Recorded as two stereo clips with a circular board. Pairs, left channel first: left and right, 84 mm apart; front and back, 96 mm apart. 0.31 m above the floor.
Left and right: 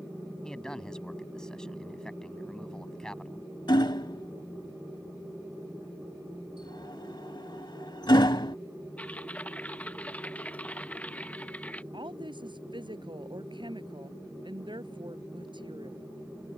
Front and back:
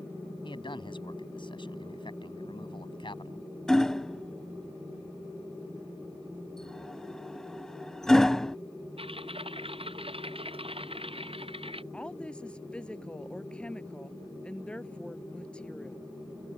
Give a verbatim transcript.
He had done his work at this session in effecting the removal of the capital. All this is physical or chemical, and therefore material.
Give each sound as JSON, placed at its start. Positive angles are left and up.
{"t": 0.4, "sound": "a man speaking", "azimuth_deg": 10}
{"t": 3.7, "sound": "hammering", "azimuth_deg": 85}
{"t": 9.0, "sound": "typing on a keyboard", "azimuth_deg": 165}
{"t": 11.9, "sound": "a woman speaking", "azimuth_deg": -80}